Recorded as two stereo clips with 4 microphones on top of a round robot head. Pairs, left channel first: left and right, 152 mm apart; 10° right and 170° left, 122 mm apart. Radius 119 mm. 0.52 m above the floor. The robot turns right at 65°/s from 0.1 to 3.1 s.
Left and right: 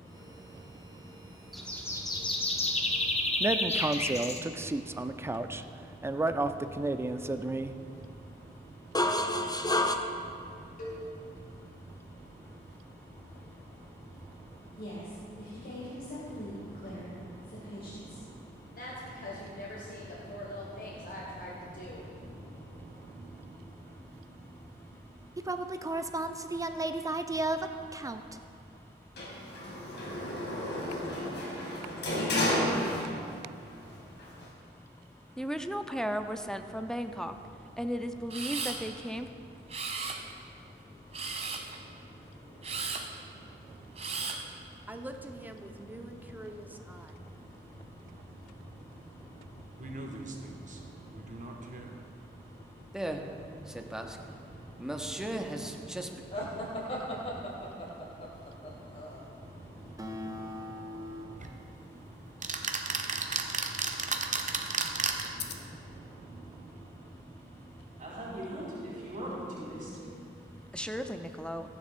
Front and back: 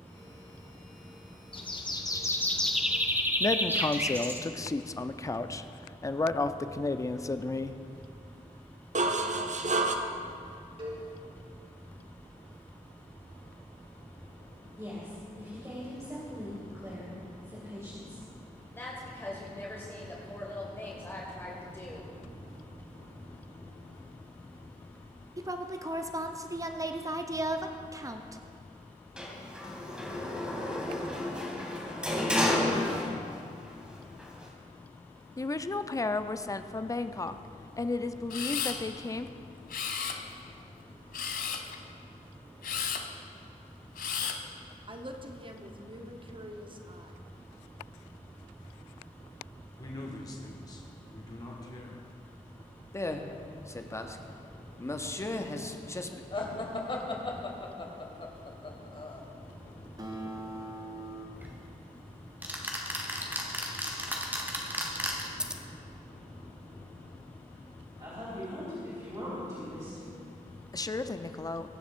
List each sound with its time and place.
1.5 s a bird: straight ahead, 1.6 m; by 4.4 s 100° left, 1.6 m
3.4 s a man speaking: 35° right, 0.6 m
8.9 s dishes clattering: 155° left, 1.0 m
10.8 s a cowbell: 125° left, 6.5 m
14.8 s a woman speaking: 105° left, 3.5 m
18.8 s a woman speaking: 60° left, 2 m
25.4 s a woman speaking: 150° right, 0.8 m
29.2 s a sliding door: 85° left, 3.5 m
35.4 s a woman speaking: 10° left, 0.7 m
38.3 s a camera shutter: 30° right, 0.7 m
44.9 s a woman speaking: 165° right, 1.2 m
49.8 s a man speaking: 70° right, 2 m
52.9 s a man speaking: 10° right, 1.2 m
56.3 s laughter: 35° left, 3 m
60.0 s a guitar: 150° right, 1.5 m
61.4 s ticking: 115° right, 1.3 m
65.4 s scissors: 85° left, 1.3 m
68.0 s a woman speaking: 130° right, 4.5 m
70.7 s a woman speaking: 10° left, 0.7 m